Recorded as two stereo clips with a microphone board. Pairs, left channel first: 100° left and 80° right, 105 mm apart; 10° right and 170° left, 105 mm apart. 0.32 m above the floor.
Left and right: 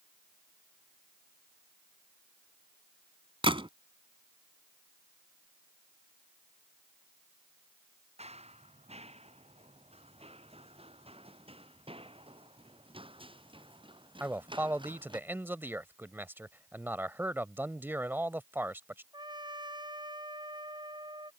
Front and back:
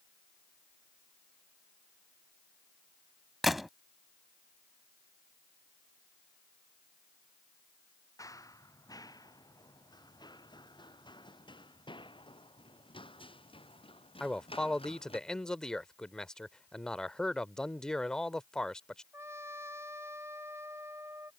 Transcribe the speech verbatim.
I will follow thee to the ends of the earth, good master, and not a herd of dun deer in all the forest but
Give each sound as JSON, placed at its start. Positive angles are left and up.
{"t": 3.4, "sound": "a gunshot", "azimuth_deg": -105}
{"t": 8.2, "sound": "running footsteps", "azimuth_deg": -70}
{"t": 14.2, "sound": "a man speaking", "azimuth_deg": -85}
{"t": 19.1, "sound": "a trumpet", "azimuth_deg": -125}